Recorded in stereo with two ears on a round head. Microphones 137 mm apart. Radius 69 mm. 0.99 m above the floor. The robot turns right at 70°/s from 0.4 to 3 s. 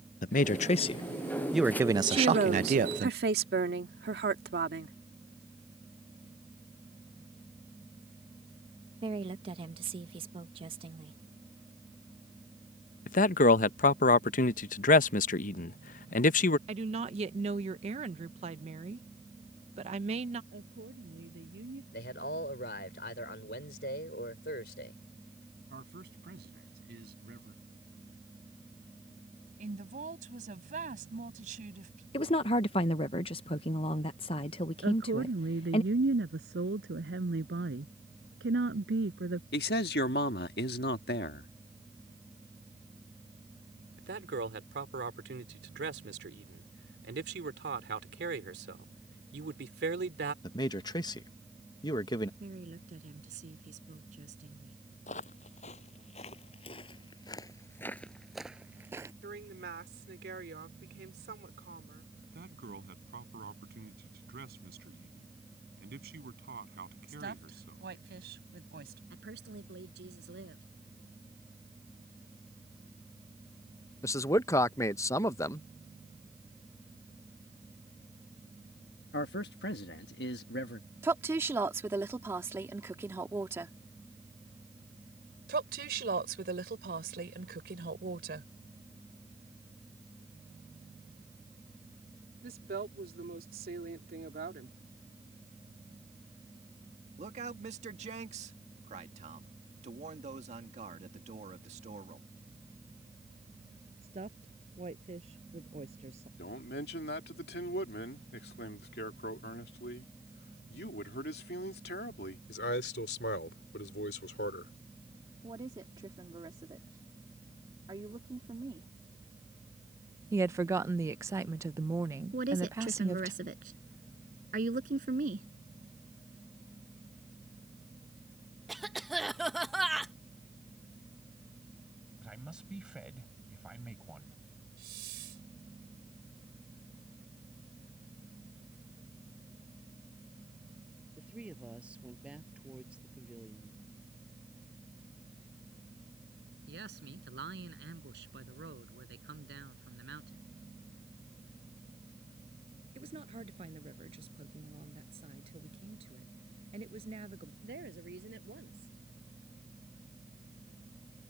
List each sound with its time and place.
0.2 s a man speaking: 100° left; by 3.1 s 75° right
2.1 s a woman speaking: 135° right; by 4.9 s 75° right
9.0 s a woman speaking: 35° right (ahead or behind)
13.1 s a man speaking: 55° left (ahead or behind)
16.7 s a woman speaking: 40° right (ahead or behind)
20.5 s a woman speaking: 80° right
21.9 s a man speaking: 70° left (ahead or behind)
25.7 s a man speaking: 70° right (ahead or behind)
29.6 s a woman speaking: 50° right (ahead or behind)
32.1 s a woman speaking: 35° left (ahead or behind)
34.8 s a woman speaking: 90° right
39.5 s a man speaking: 70° left (ahead or behind)
44.0 s a man speaking: 80° right
50.4 s a man speaking: 25° left (ahead or behind)
52.4 s a woman speaking: 50° right (ahead or behind)
55.1 s footsteps: 50° left (ahead or behind); by 59.1 s 20° right (ahead or behind)
59.2 s a woman speaking: 75° right (ahead or behind)
62.2 s a man speaking: 75° right (ahead or behind)
67.1 s a woman speaking: 75° right (ahead or behind)
69.1 s a woman speaking: 85° right
74.0 s a man speaking: 20° left (ahead or behind)
79.1 s a man speaking: 80° left
81.0 s a woman speaking: 15° right (ahead or behind)
85.5 s a woman speaking: 65° right (ahead or behind)
92.4 s a woman speaking: 70° right (ahead or behind)
97.2 s a man speaking: 45° right (ahead or behind)
104.0 s a woman speaking: 40° right (ahead or behind)
106.4 s a man speaking: 75° left (ahead or behind)
112.5 s a man speaking: 80° left
115.4 s a woman speaking: 30° right (ahead or behind)
120.3 s a woman speaking: 20° right (ahead or behind)
122.3 s a woman speaking: 55° right (ahead or behind)
128.7 s a cough: centre (ahead or behind)
132.2 s a man speaking: 5° right (ahead or behind)
134.8 s a hiss: 70° right (ahead or behind)
141.2 s a woman speaking: 10° right (ahead or behind)
146.7 s a man speaking: 75° right (ahead or behind)
152.9 s a woman speaking: 35° right (ahead or behind)
157.6 s a woman speaking: 80° right